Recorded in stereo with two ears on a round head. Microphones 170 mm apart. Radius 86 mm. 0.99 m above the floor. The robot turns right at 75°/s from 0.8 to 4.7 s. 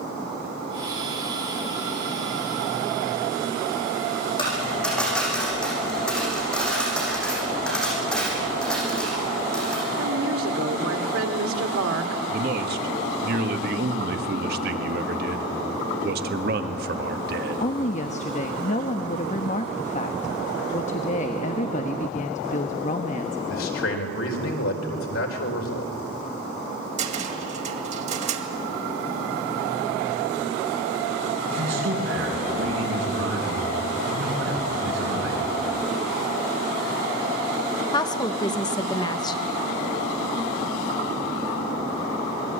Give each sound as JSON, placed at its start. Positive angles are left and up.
{"t": 4.4, "sound": "a dropped coin", "side_deg": 30, "distance_m": 8.5}
{"t": 10.0, "sound": "a woman speaking", "side_deg": -80, "distance_m": 2.5}
{"t": 12.3, "sound": "a man speaking", "side_deg": -50, "distance_m": 1.6}
{"t": 17.6, "sound": "a woman speaking", "side_deg": 40, "distance_m": 1.0}
{"t": 23.5, "sound": "a man speaking", "side_deg": 75, "distance_m": 4.0}
{"t": 27.0, "sound": "a cupboard door", "side_deg": -35, "distance_m": 2.0}
{"t": 31.5, "sound": "a man speaking", "side_deg": -85, "distance_m": 10.0}
{"t": 37.9, "sound": "a woman speaking", "side_deg": 20, "distance_m": 1.1}